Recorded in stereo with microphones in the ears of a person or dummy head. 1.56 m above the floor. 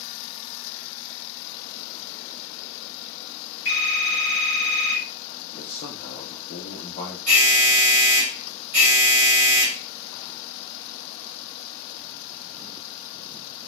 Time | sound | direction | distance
3.6 | a phone ringing | 60° left (ahead or behind) | 1.8 m
5.5 | a man speaking | 55° left (ahead or behind) | 1.0 m
7.3 | an alarm | 5° right (ahead or behind) | 1.1 m